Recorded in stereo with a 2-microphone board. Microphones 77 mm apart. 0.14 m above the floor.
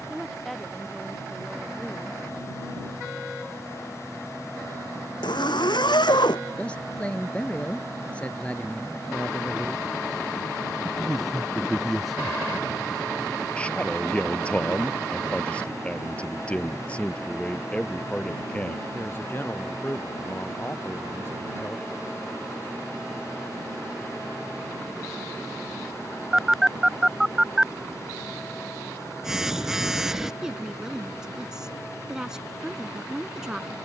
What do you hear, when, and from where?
0.1 s a woman speaking: 5° left (ahead or behind)
5.2 s a zipper: 85° left
6.6 s a man speaking: 15° left (ahead or behind)
10.8 s a man speaking: centre (ahead or behind)
13.6 s a man speaking: 15° left (ahead or behind)
18.9 s a man speaking: 30° left (ahead or behind)
26.3 s a phone buzzing: 5° right (ahead or behind)
30.4 s a woman speaking: 10° right (ahead or behind)